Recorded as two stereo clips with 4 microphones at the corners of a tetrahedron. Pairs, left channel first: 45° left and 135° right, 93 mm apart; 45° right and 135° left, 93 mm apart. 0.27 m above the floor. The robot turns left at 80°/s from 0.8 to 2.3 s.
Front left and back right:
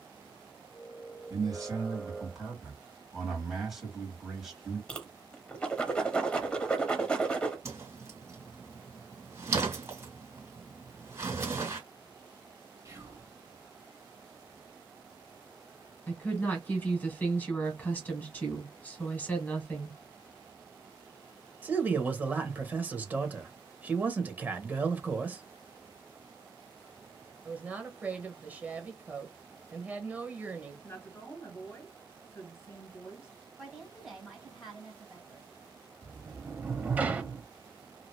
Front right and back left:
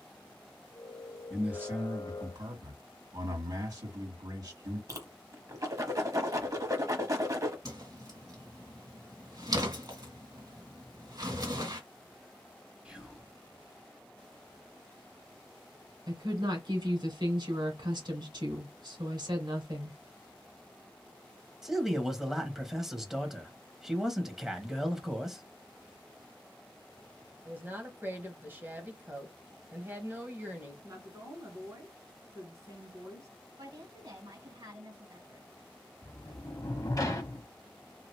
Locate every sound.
1.3 s a man speaking: 140° right, 2.5 m; by 4.8 s 140° left, 2.5 m
4.9 s a whoosh: 120° left, 0.9 m
7.7 s a whoosh: 170° left, 2.5 m
12.8 s whispering: 150° right, 1.3 m
16.1 s a woman speaking: 115° left, 1.9 m
21.6 s a man speaking: 150° right, 0.9 m
27.4 s a woman speaking: 170° left, 1.1 m
30.8 s a woman speaking: 95° left, 2 m
33.6 s a woman speaking: 140° left, 2 m
36.0 s a sliding door: 70° right, 0.7 m